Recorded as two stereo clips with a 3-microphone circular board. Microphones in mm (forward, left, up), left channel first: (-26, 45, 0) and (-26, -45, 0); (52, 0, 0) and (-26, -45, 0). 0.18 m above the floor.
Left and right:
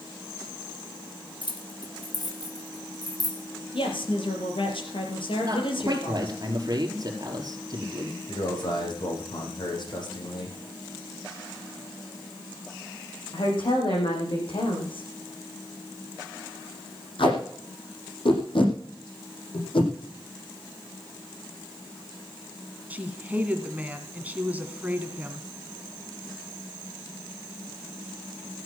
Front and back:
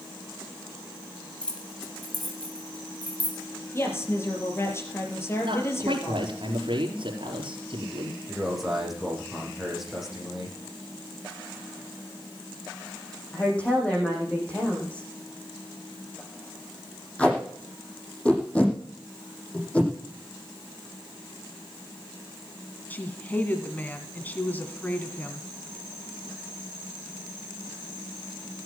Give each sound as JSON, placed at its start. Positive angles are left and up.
{"t": 1.4, "sound": "keys jangling", "azimuth_deg": 110, "distance_m": 3.0}
{"t": 3.7, "sound": "a woman speaking", "azimuth_deg": 90, "distance_m": 4.0}
{"t": 5.4, "sound": "a man speaking", "azimuth_deg": -135, "distance_m": 4.0}
{"t": 8.3, "sound": "a man speaking", "azimuth_deg": 125, "distance_m": 6.5}
{"t": 13.3, "sound": "a woman speaking", "azimuth_deg": 105, "distance_m": 8.5}
{"t": 17.2, "sound": "tape being pulled", "azimuth_deg": 105, "distance_m": 8.0}
{"t": 22.9, "sound": "a woman speaking", "azimuth_deg": -30, "distance_m": 1.9}